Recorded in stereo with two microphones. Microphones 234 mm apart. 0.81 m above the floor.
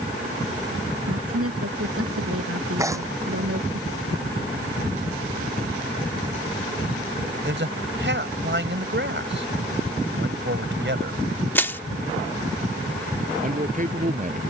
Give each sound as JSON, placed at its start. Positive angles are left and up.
{"t": 1.1, "sound": "a woman speaking", "side_deg": -75}
{"t": 2.8, "sound": "tearing paper", "side_deg": -15}
{"t": 7.5, "sound": "a man speaking", "side_deg": -50}
{"t": 11.6, "sound": "crushing", "side_deg": 10}
{"t": 13.4, "sound": "a man speaking", "side_deg": -35}